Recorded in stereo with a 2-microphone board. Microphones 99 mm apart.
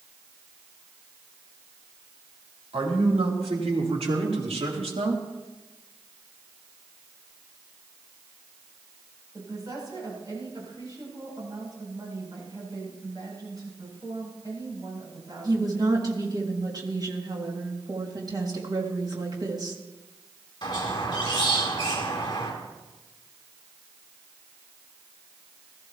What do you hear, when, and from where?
2.7 s a man speaking: 80° right, 5 m
9.3 s a woman speaking: 40° right (ahead or behind), 9 m
15.4 s a woman speaking: 40° right (ahead or behind), 3 m
20.6 s a squeak: 45° left (ahead or behind), 3.5 m